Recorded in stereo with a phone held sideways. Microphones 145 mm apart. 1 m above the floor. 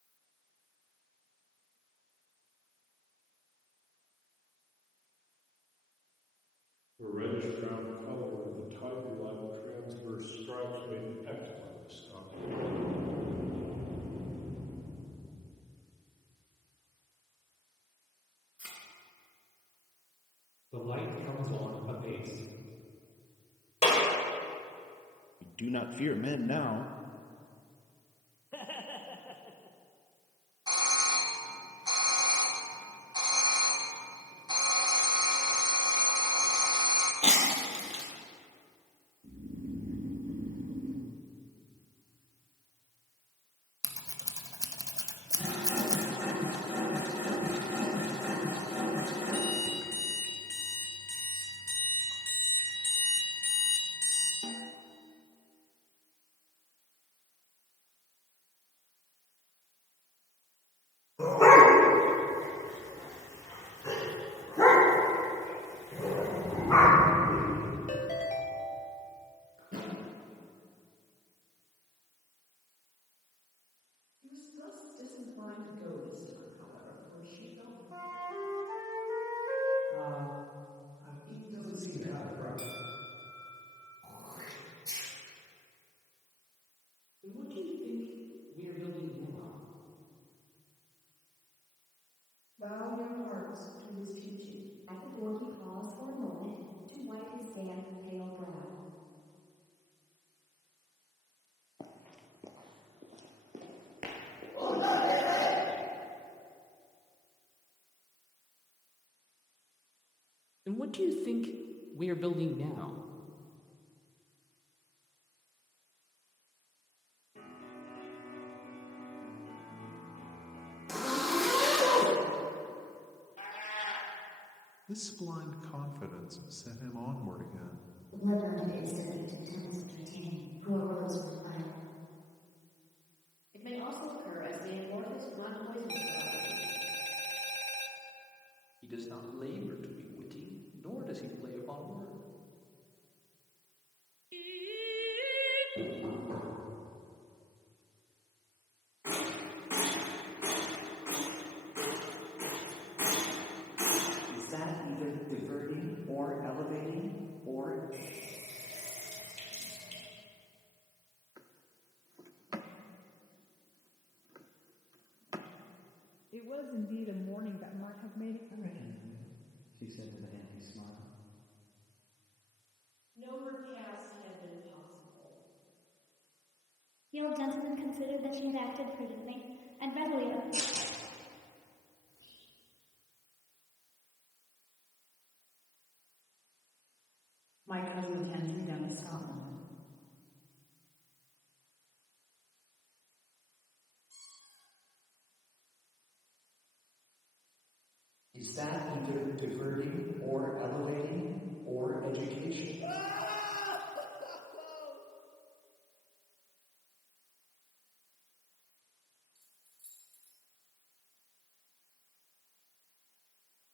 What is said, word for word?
The reddish brown color of the tiger-like transverse stripes made excellent stock. The light comes on apace. We do not fear men now. Bow your hearts to his teaching. At the door he paused for a moment to wipe his damp, pale brow. And what do you think we are building now? This blind confidence set him onward again. Learned instantly to demonstrate who arose from fire. It may also occur as the amorphous blunt poison. He does not labor to be witty, nor does he play upon words. Diverting or elevating or it was indeed a morning that might have made it. I reckon, she said with a happy smile. No repast had been possible. The old gentleman considered that she had acted prudently, and readily my cousin Henry down in Scotland. Is that either diverting or elevating or education?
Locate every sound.
7.0 s a man speaking: 80° right, 2 m; by 12.2 s 5° right (ahead or behind), 3.5 m
12.3 s an explosion: 75° right (ahead or behind), 3 m
18.6 s a thud: 10° right (ahead or behind), 3 m
20.7 s a man speaking: 60° left (ahead or behind), 3 m
23.8 s a clap: 45° left (ahead or behind), 3 m
25.4 s a man speaking: 60° left (ahead or behind), 0.6 m
28.5 s laughter: 10° left (ahead or behind), 0.6 m
30.7 s a doorbell: 30° right (ahead or behind), 1.1 m
37.2 s breaking glass: 50° left (ahead or behind), 2.5 m
39.2 s snoring: 65° right (ahead or behind), 0.7 m
43.8 s scissors: 25° right (ahead or behind), 0.9 m
45.4 s sawing: 20° right (ahead or behind), 5.5 m
49.3 s an alarm clock: 15° left (ahead or behind), 1.8 m
54.4 s a snare drum: 45° right (ahead or behind), 1.1 m
61.2 s a dog barking: 20° left (ahead or behind), 4 m
67.9 s a ringtone: 65° left (ahead or behind), 0.6 m
69.6 s a thud: 80° right, 4 m
74.2 s a woman speaking: 85° right, 4.5 m
77.9 s a flute: 25° right (ahead or behind), 1.1 m
79.9 s a woman speaking: 20° right (ahead or behind), 3 m
81.3 s a man speaking: 70° right (ahead or behind), 4.5 m
82.6 s a bell: 30° right (ahead or behind), 1.4 m
84.0 s throat clearing: 30° left (ahead or behind), 2.5 m
87.2 s a man speaking: 60° right (ahead or behind), 2.5 m
92.6 s a woman speaking: 65° left (ahead or behind), 4 m
94.9 s a woman speaking: 30° right (ahead or behind), 4 m
101.8 s running footsteps: 30° left (ahead or behind), 1.1 m; by 104.4 s 70° right (ahead or behind), 3.5 m
104.5 s a shout: 25° left (ahead or behind), 1.5 m
110.7 s a man speaking: centre (ahead or behind), 0.8 m
117.3 s a piano: 65° left (ahead or behind), 3 m
120.9 s a zipper: centre (ahead or behind), 2 m
123.4 s a cat meowing: 60° left (ahead or behind), 1.5 m
124.9 s a man speaking: centre (ahead or behind), 1.0 m
128.1 s a woman speaking: 65° left (ahead or behind), 4.5 m
133.5 s a woman speaking: 65° left (ahead or behind), 2.5 m
135.9 s a ringtone: 50° right (ahead or behind), 0.7 m
138.8 s a man speaking: 5° left (ahead or behind), 2 m
144.3 s singing: 75° right (ahead or behind), 0.5 m
145.8 s knocking: 90° right, 4 m
149.0 s a rattle: 15° right (ahead or behind), 5 m
154.3 s a woman speaking: 20° left (ahead or behind), 1.7 m
157.9 s a running tap: 55° right (ahead or behind), 3 m
161.4 s a drawer: 25° right (ahead or behind), 0.6 m
166.3 s a woman speaking: 50° left (ahead or behind), 0.6 m
168.5 s a man speaking: 65° left (ahead or behind), 1.2 m
173.2 s a woman speaking: 55° right (ahead or behind), 5.5 m
177.1 s a woman speaking: 55° right (ahead or behind), 1.6 m
180.5 s tearing paper: 55° right (ahead or behind), 2.5 m
182.1 s whispering: 25° left (ahead or behind), 3.5 m
187.7 s a woman speaking: 15° left (ahead or behind), 2.5 m
194.1 s a squeak: 50° right (ahead or behind), 4.5 m
198.3 s a woman speaking: 35° right (ahead or behind), 3.5 m
202.8 s crying: 70° left (ahead or behind), 0.9 m
209.3 s keys jangling: 35° left (ahead or behind), 3.5 m